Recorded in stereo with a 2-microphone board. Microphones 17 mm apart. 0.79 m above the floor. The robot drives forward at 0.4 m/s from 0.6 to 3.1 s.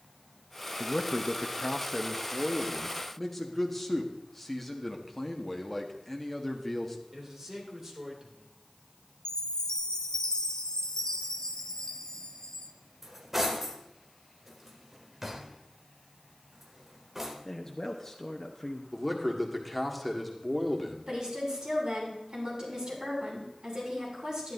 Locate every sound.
0.8 s a man speaking: 20° left (ahead or behind), 0.6 m; by 7.0 s 10° left (ahead or behind), 1.2 m
7.1 s a man speaking: 25° right (ahead or behind), 2.5 m
9.2 s a chime: 40° left (ahead or behind), 0.8 m
13.0 s cutlery clinking: 15° right (ahead or behind), 1.5 m
17.4 s a man speaking: 15° left (ahead or behind), 0.8 m
18.9 s a man speaking: centre (ahead or behind), 1.6 m
21.1 s a woman speaking: 40° right (ahead or behind), 6.5 m